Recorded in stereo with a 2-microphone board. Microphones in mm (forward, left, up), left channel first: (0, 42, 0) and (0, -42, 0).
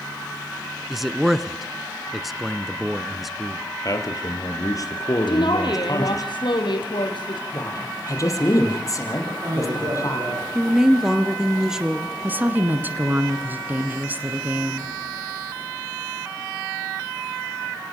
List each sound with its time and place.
0.9 s a man speaking: centre (ahead or behind), 1.1 m
3.9 s a man speaking: 45° left (ahead or behind), 3 m
5.3 s a woman speaking: 70° left (ahead or behind), 4 m
7.5 s a woman speaking: 40° left (ahead or behind), 4 m
9.2 s a man speaking: 60° right (ahead or behind), 10 m
10.6 s a woman speaking: 5° right (ahead or behind), 2.5 m
12.2 s a woman speaking: 20° right (ahead or behind), 1.6 m